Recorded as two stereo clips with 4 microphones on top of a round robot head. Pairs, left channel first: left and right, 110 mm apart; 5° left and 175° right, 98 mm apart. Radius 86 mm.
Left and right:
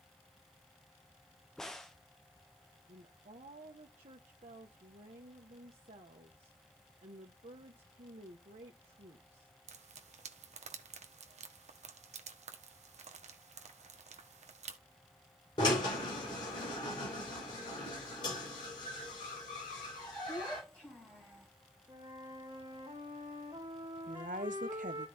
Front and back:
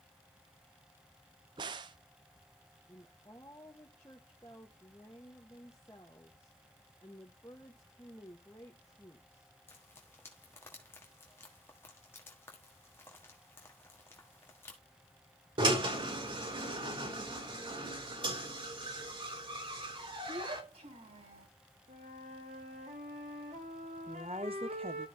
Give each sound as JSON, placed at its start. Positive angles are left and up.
{"t": 1.6, "sound": "a crack", "azimuth_deg": 175, "distance_m": 0.6}
{"t": 2.9, "sound": "a woman speaking", "azimuth_deg": -65, "distance_m": 1.2}
{"t": 9.7, "sound": "frying", "azimuth_deg": -70, "distance_m": 1.4}
{"t": 15.6, "sound": "a drill", "azimuth_deg": 150, "distance_m": 5.0}
{"t": 20.3, "sound": "a child speaking", "azimuth_deg": 170, "distance_m": 9.0}
{"t": 21.9, "sound": "a flute", "azimuth_deg": -155, "distance_m": 2.5}
{"t": 24.1, "sound": "a woman speaking", "azimuth_deg": -125, "distance_m": 0.5}